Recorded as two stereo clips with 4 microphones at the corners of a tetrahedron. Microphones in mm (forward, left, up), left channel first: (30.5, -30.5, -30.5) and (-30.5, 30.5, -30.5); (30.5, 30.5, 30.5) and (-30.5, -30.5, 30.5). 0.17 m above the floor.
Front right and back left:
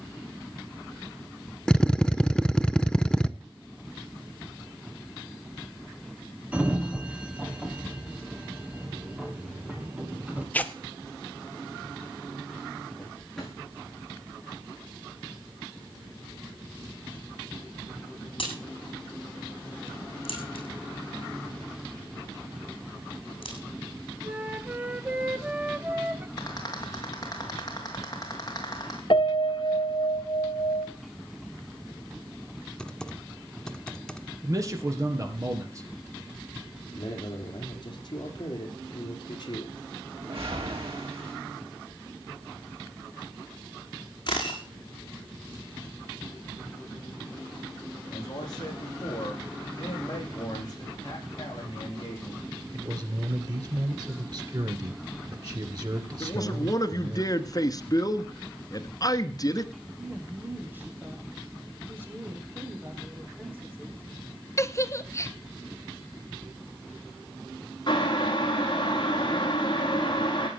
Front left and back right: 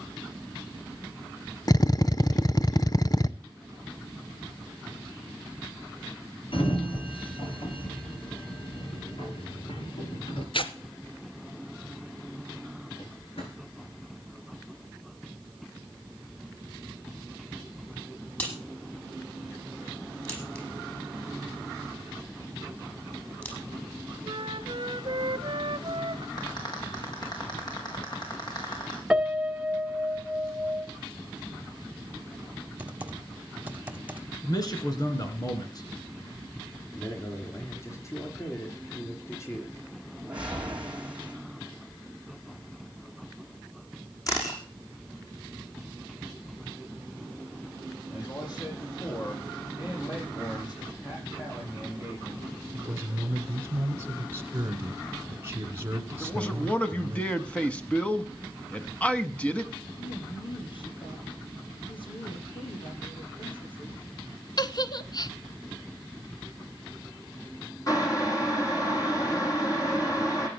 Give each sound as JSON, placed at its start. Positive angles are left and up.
{"t": 1.7, "sound": "a drill", "azimuth_deg": 30, "distance_m": 0.6}
{"t": 6.5, "sound": "a sliding door", "azimuth_deg": 60, "distance_m": 3.0}
{"t": 10.5, "sound": "tearing paper", "azimuth_deg": 25, "distance_m": 0.9}
{"t": 13.0, "sound": "a drawer", "azimuth_deg": 40, "distance_m": 8.0}
{"t": 18.4, "sound": "a crack", "azimuth_deg": -25, "distance_m": 7.0}
{"t": 24.2, "sound": "a flute", "azimuth_deg": -155, "distance_m": 0.8}
{"t": 26.4, "sound": "a rattle", "azimuth_deg": 5, "distance_m": 4.5}
{"t": 29.1, "sound": "a piano", "azimuth_deg": -50, "distance_m": 1.2}
{"t": 32.8, "sound": "typing on a keyboard", "azimuth_deg": -110, "distance_m": 1.4}
{"t": 34.4, "sound": "a man speaking", "azimuth_deg": 85, "distance_m": 3.0}
{"t": 36.9, "sound": "a man speaking", "azimuth_deg": -10, "distance_m": 4.0}
{"t": 40.1, "sound": "a whoosh", "azimuth_deg": 150, "distance_m": 4.0}
{"t": 44.3, "sound": "a camera shutter", "azimuth_deg": -5, "distance_m": 6.5}
{"t": 48.1, "sound": "a man speaking", "azimuth_deg": 0, "distance_m": 7.0}
{"t": 52.7, "sound": "a man speaking", "azimuth_deg": 170, "distance_m": 2.5}
{"t": 56.2, "sound": "a man speaking", "azimuth_deg": -25, "distance_m": 1.4}
{"t": 60.0, "sound": "a woman speaking", "azimuth_deg": 65, "distance_m": 5.0}
{"t": 64.6, "sound": "a giggle", "azimuth_deg": 10, "distance_m": 0.8}
{"t": 67.9, "sound": "boiling", "azimuth_deg": -5, "distance_m": 4.0}